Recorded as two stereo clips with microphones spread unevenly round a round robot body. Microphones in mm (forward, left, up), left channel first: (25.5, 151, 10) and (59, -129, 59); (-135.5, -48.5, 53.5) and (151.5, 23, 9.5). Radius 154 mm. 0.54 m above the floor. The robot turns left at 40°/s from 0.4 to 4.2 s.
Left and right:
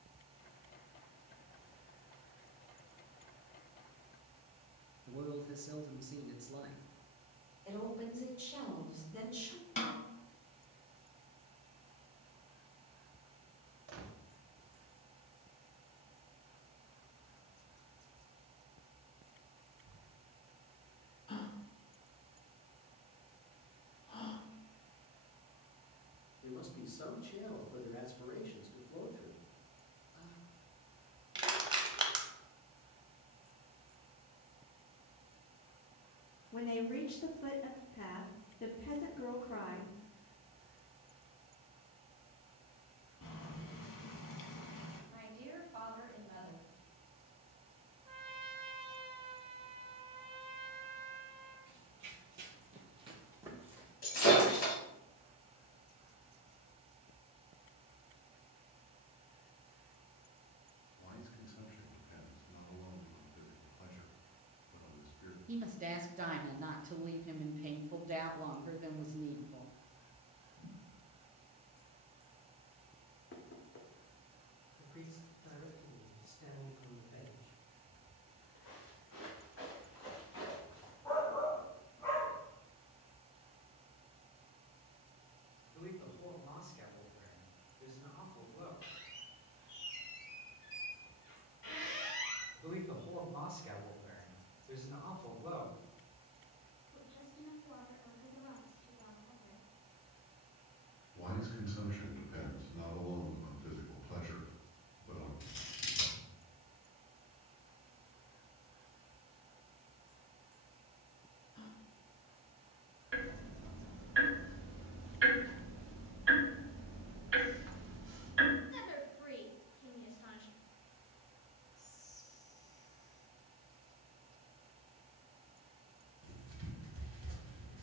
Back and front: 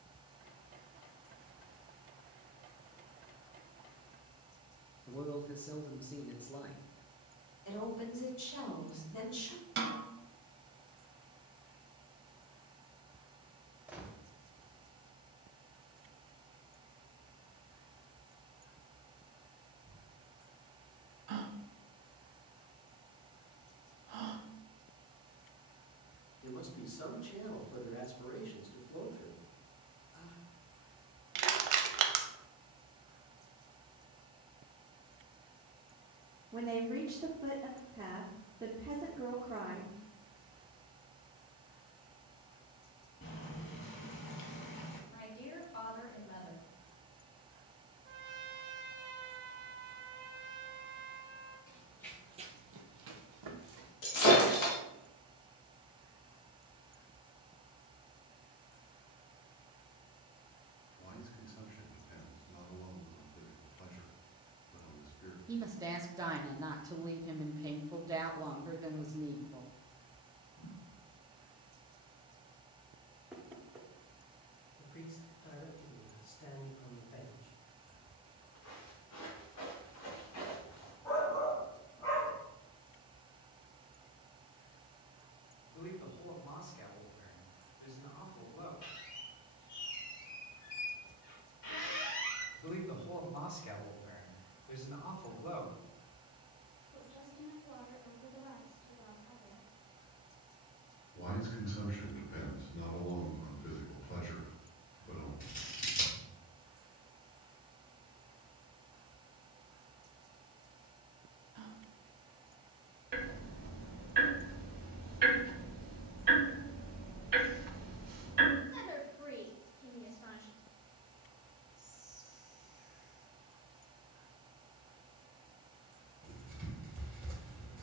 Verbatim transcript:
What will the seldom seen its like? It opens its shelves, then shuts. There must be some channel for their aspirations to flow through. When they reached the foot of the path, the peasant girl cried, "My dear father and mother." Wine's consumption depends not alone on physical pleasure, but on the spirit. He must ask Dinah not to leave him in painful doubt longer than was needful. The priest directed him to stand on the bench. With the whole of Moscow open, there's an awful row. With the whole of Moscow open, there's an awful row. Put just enough water over the rice to allow heaven. Wine's consumption depends not alone on physical pleasure, but on... Another freak, came the astonishing.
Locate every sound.
5.1 s a man speaking: 70° right, 0.6 m
7.7 s a woman speaking: 175° right, 2 m
9.8 s a snare drum: 50° left, 1.1 m
13.9 s a gunshot: 60° right, 0.6 m
19.9 s writing: 70° right, 0.6 m
21.3 s a gasp: 25° left, 0.6 m
26.4 s a man speaking: 145° left, 1.2 m
31.4 s crushing: 15° right, 0.6 m
36.5 s a woman speaking: 75° left, 0.8 m
43.2 s boiling: 150° left, 0.7 m
45.1 s a woman speaking: 105° right, 1.5 m
48.0 s a trumpet: 5° right, 0.6 m
51.7 s running footsteps: 115° right, 0.9 m; by 53.9 s straight ahead, 1.6 m
54.0 s breaking glass: 160° left, 1.5 m
61.0 s a man speaking: 135° left, 1.1 m
65.5 s a woman speaking: 30° right, 0.6 m
70.6 s a thud: 165° right, 1.5 m
73.3 s knocking: 95° left, 0.9 m
74.8 s a man speaking: 145° left, 2 m
77.9 s footsteps: 150° left, 1.2 m
81.0 s a shout: 110° left, 0.8 m
85.7 s a man speaking: 175° right, 1.8 m
88.8 s a squeak: 150° left, 2 m
92.5 s a man speaking: 160° right, 1.7 m
96.9 s a woman speaking: 175° left, 2 m
101.1 s a man speaking: 135° left, 1.8 m
105.4 s scissors: 125° left, 1.1 m
111.5 s a gasp: 20° left, 0.7 m
113.1 s ticking: 35° right, 0.9 m
118.7 s a woman speaking: 110° left, 0.9 m
121.8 s whispering: 75° left, 0.7 m
126.2 s writing: 50° right, 2.0 m